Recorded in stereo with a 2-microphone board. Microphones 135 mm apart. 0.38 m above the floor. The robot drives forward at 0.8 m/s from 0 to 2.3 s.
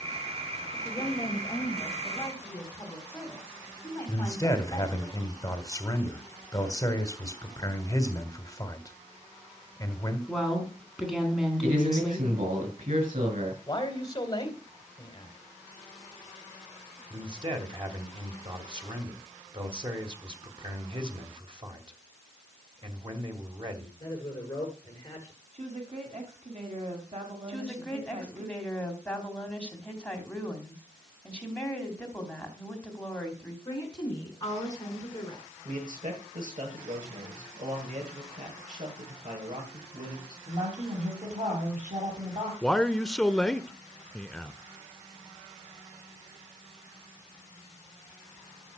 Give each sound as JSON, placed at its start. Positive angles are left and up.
{"t": 0.7, "sound": "a woman speaking", "side_deg": 30, "distance_m": 1.9}
{"t": 4.1, "sound": "a man speaking", "side_deg": 25, "distance_m": 1.4}
{"t": 10.3, "sound": "a woman speaking", "side_deg": 0, "distance_m": 3.0}
{"t": 11.6, "sound": "a man speaking", "side_deg": -75, "distance_m": 6.0}
{"t": 13.7, "sound": "a man speaking", "side_deg": 30, "distance_m": 2.5}
{"t": 17.1, "sound": "a man speaking", "side_deg": -40, "distance_m": 2.0}
{"t": 24.0, "sound": "a man speaking", "side_deg": 25, "distance_m": 8.0}
{"t": 25.5, "sound": "a woman speaking", "side_deg": -55, "distance_m": 2.0}
{"t": 27.5, "sound": "a woman speaking", "side_deg": 10, "distance_m": 3.5}
{"t": 33.6, "sound": "a woman speaking", "side_deg": 25, "distance_m": 5.0}
{"t": 35.6, "sound": "a man speaking", "side_deg": -80, "distance_m": 8.5}
{"t": 40.5, "sound": "a woman speaking", "side_deg": -65, "distance_m": 8.0}
{"t": 42.6, "sound": "a man speaking", "side_deg": 5, "distance_m": 0.8}